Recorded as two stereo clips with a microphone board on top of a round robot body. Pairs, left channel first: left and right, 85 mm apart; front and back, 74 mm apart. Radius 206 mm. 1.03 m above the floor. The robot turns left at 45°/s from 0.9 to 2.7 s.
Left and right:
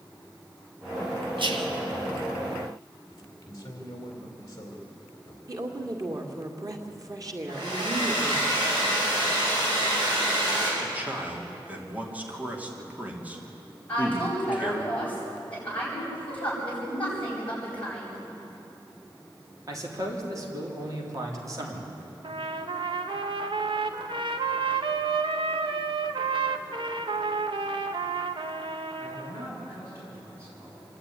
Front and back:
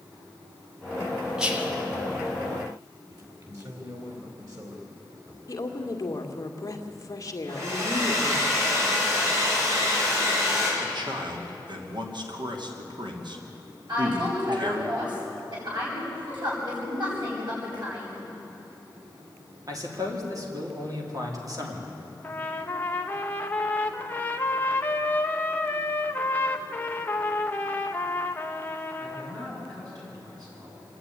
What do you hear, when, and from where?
1.4 s whispering: 100° right, 2.5 m; by 1.8 s 115° right, 2.5 m
3.1 s a man speaking: 140° left, 3.5 m
5.5 s a woman speaking: 45° right, 2 m
7.5 s a hair dryer: 125° right, 6 m
10.8 s a man speaking: 165° right, 2.5 m
13.9 s a woman speaking: 165° left, 9 m
19.7 s a man speaking: 140° right, 3.5 m
22.2 s a trumpet: 65° right, 1.0 m
29.0 s a man speaking: 150° right, 10 m